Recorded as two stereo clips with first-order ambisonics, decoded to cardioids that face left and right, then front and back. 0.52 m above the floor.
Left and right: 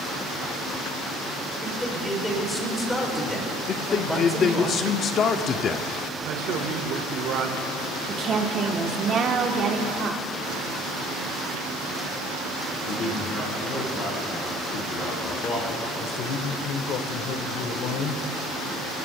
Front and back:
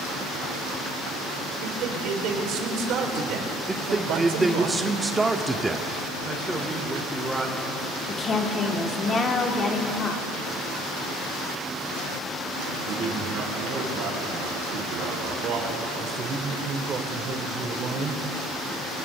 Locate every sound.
1.6 s a man speaking: 175° left, 2 m
3.7 s a man speaking: 110° left, 0.8 m
6.2 s a man speaking: 100° right, 1.8 m
8.1 s a woman speaking: 55° right, 1.3 m
12.9 s a man speaking: 140° left, 3.5 m
16.0 s a man speaking: 120° left, 1.4 m